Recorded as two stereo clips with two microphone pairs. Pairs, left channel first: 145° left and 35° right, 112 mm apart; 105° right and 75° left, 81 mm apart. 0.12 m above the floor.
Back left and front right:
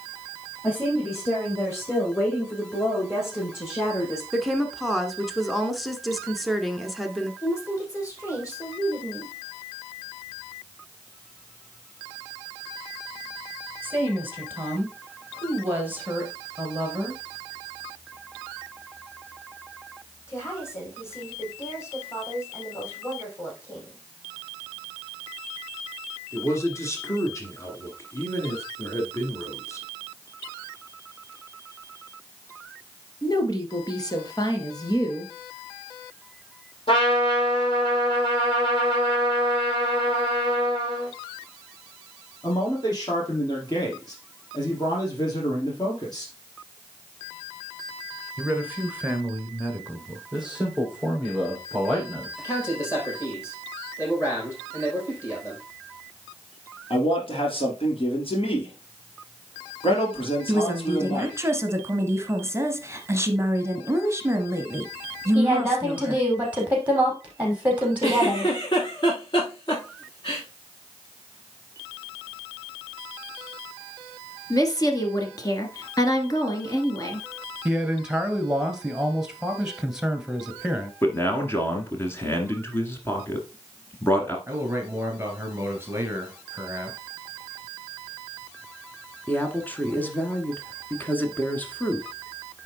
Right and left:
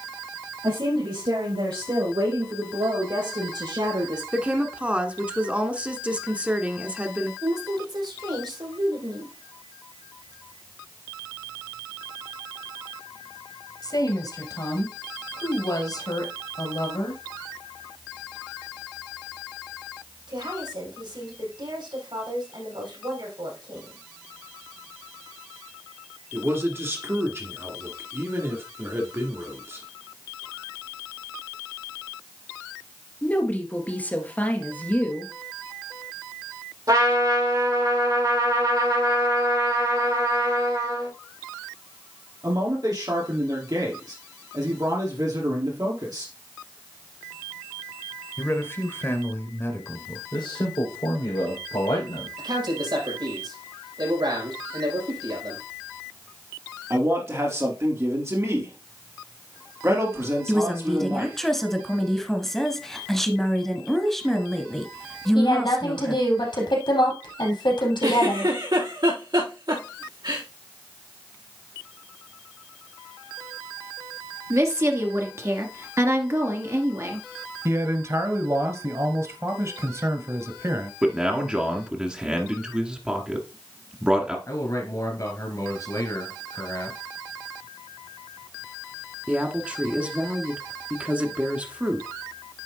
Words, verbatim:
I seemed to be staring there still, waiting for the blow destined to shatter this. There came a pause, which was almost as disconcerting as had been the— You must think it so strange, so rude of me. Say, Mister Tom, who was her a lover? To Hyacinth, he seemed the dearest of fathers and the most wonderful of kings. It was a discouraging outlook, even if there had been roads. Nobody will be so fine as you. A moment they sharpened in their gaze, as he brought his visitor into focus. He read a few family medical books. This simple formula of politeness. I counted the separate beads. They were round, and there were fifty of them. I want to have something given to me. Gretel presents He was a leading actress of the Comédie Française, and she married an Englishman lately. You he had nothing to do but to pick them up and fit them together. Miss Celia wouldn't care, and I'm going anyway. He had entirely lost the almost foppish concern for his appearance. But now John put his hand into his pocket, brought out... I will write more about her motives later, perhaps. The apple tree is valued because it bears fruit.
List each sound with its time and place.
0.6 s a woman speaking: 70° left, 3.5 m; by 4.2 s 85° left, 5 m
4.3 s a woman speaking: 55° left, 1.1 m
7.4 s a woman speaking: 85° left, 4.5 m
13.8 s a woman speaking: 105° right, 2 m
20.3 s a woman speaking: 75° left, 5 m
26.3 s a man speaking: 100° left, 2 m
33.2 s a woman speaking: 170° right, 1.7 m
36.9 s a trumpet: 110° left, 3.5 m
42.4 s a man speaking: 95° left, 3 m
48.4 s a man speaking: 95° right, 1.5 m
50.3 s a man speaking: 125° right, 3.5 m
52.4 s a man speaking: 80° left, 5 m
56.9 s a man speaking: 120° left, 3 m
60.5 s a woman speaking: 25° right, 1.2 m
65.3 s a woman speaking: 115° right, 4.5 m
68.0 s a giggle: 100° left, 3 m
74.5 s a woman speaking: 105° left, 1.6 m
77.7 s a man speaking: 45° left, 1.4 m
81.0 s a man speaking: 125° left, 1.8 m
84.5 s a man speaking: 95° right, 2.0 m
89.3 s a woman speaking: 105° left, 1.3 m